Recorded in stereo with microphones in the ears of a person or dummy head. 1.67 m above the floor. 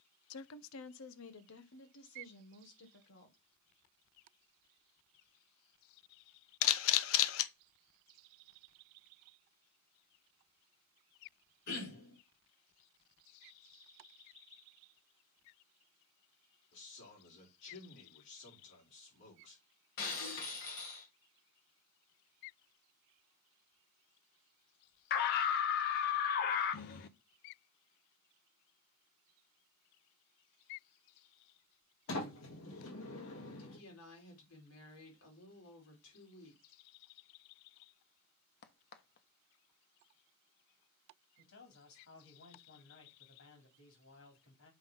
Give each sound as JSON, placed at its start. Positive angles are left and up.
{"t": 0.3, "sound": "a woman speaking", "side_deg": 85, "distance_m": 0.6}
{"t": 6.6, "sound": "a camera shutter", "side_deg": 80, "distance_m": 0.8}
{"t": 11.7, "sound": "throat clearing", "side_deg": 65, "distance_m": 5.0}
{"t": 16.7, "sound": "a man speaking", "side_deg": 70, "distance_m": 3.5}
{"t": 20.0, "sound": "breaking glass", "side_deg": 55, "distance_m": 2.5}
{"t": 25.1, "sound": "a scream", "side_deg": 55, "distance_m": 1.0}
{"t": 32.1, "sound": "a sliding door", "side_deg": 80, "distance_m": 2.5}
{"t": 33.6, "sound": "a woman speaking", "side_deg": 90, "distance_m": 4.0}
{"t": 38.6, "sound": "a crack", "side_deg": 55, "distance_m": 1.2}
{"t": 41.4, "sound": "a man speaking", "side_deg": 75, "distance_m": 3.5}